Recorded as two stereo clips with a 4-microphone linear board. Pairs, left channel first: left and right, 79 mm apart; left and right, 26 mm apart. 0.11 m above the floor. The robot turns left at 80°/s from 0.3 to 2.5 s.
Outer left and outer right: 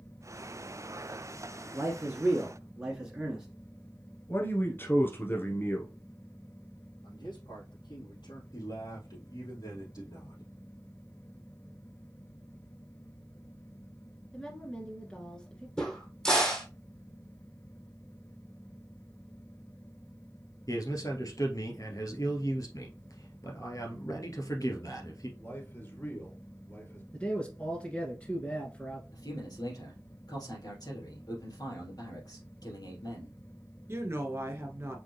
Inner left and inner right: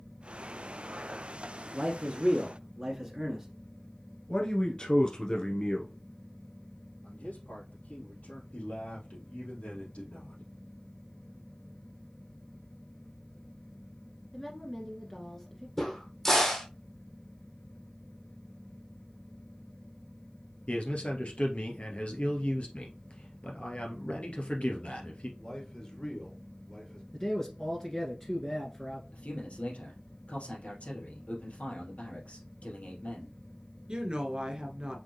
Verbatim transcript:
Life is real. Life is earnest. Why do you eat toast with every meal? On his part, the king returned. He laughed, and even then it did not. The men were mending the dolls. He has misunderstood me and has ill-used me, but I am ready to forgive that if he... Life is real. Life is... The day was altogether too bad for us. A few minutes later, Cossack artillery opened fire on the barracks, killing eight men. You know I have not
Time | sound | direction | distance
1.7 | a man speaking | 25° right (ahead or behind) | 1.7 m
4.3 | a man speaking | 30° left (ahead or behind) | 1.2 m
7.0 | a man speaking | 65° left (ahead or behind) | 3 m
8.5 | a man speaking | 55° left (ahead or behind) | 3.5 m
14.3 | a woman speaking | 10° left (ahead or behind) | 1.7 m
15.8 | a crack | 10° left (ahead or behind) | 2 m
20.7 | a man speaking | 50° left (ahead or behind) | 2 m
25.4 | a man speaking | 30° left (ahead or behind) | 2 m
27.1 | a man speaking | 15° left (ahead or behind) | 1.6 m
29.1 | a man speaking | 55° left (ahead or behind) | 3 m
33.9 | a woman speaking | 35° right (ahead or behind) | 1.5 m